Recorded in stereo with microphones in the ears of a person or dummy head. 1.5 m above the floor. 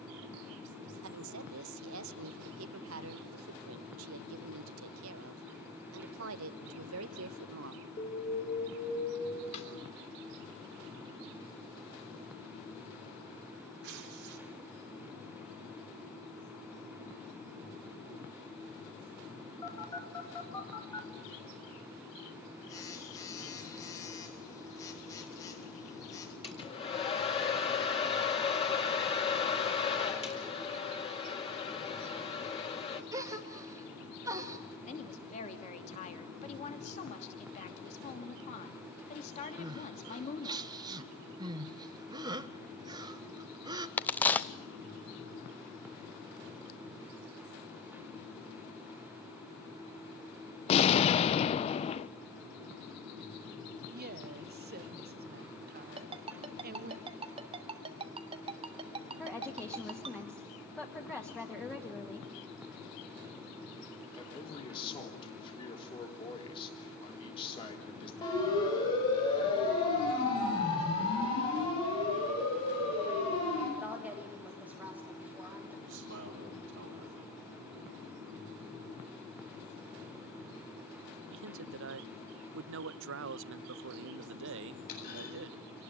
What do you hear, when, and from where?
1.0 s a woman speaking: 70° right (ahead or behind), 1.1 m
8.0 s an alarm: 25° left (ahead or behind), 4.5 m
9.5 s a snare drum: 30° left (ahead or behind), 3 m
13.8 s tearing paper: 60° right (ahead or behind), 1.8 m
19.6 s a phone buzzing: 15° left (ahead or behind), 3 m
26.4 s a hair dryer: 35° left (ahead or behind), 2 m
33.1 s a gasp: 20° right (ahead or behind), 2 m
34.9 s a woman speaking: 35° left (ahead or behind), 2.5 m
39.6 s crying: 25° right (ahead or behind), 1.0 m
44.0 s a crack: 10° left (ahead or behind), 0.8 m
50.7 s an explosion: 30° left (ahead or behind), 0.6 m
53.9 s a woman speaking: 45° right (ahead or behind), 0.9 m
56.0 s a ringtone: 30° right (ahead or behind), 1.3 m
59.2 s a woman speaking: 10° left (ahead or behind), 1.5 m
64.2 s a man speaking: 25° left (ahead or behind), 3.5 m
68.2 s a siren: 20° left (ahead or behind), 8.5 m; by 73.7 s 30° left (ahead or behind), 15 m
73.8 s a woman speaking: 10° right (ahead or behind), 3 m
75.9 s a man speaking: 70° right (ahead or behind), 3.5 m
81.3 s a man speaking: 65° right (ahead or behind), 0.6 m
84.9 s a clunk: 45° left (ahead or behind), 9 m